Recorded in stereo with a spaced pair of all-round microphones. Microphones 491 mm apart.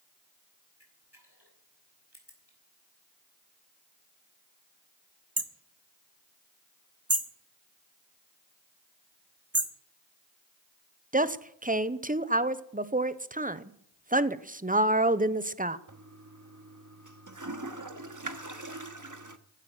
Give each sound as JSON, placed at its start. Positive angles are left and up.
{"t": 0.8, "sound": "a camera shutter", "side_deg": 55, "distance_m": 5.0}
{"t": 5.4, "sound": "hammering", "side_deg": -30, "distance_m": 1.1}
{"t": 11.1, "sound": "a woman speaking", "side_deg": -15, "distance_m": 0.8}
{"t": 15.9, "sound": "a toilet flushing", "side_deg": -40, "distance_m": 1.2}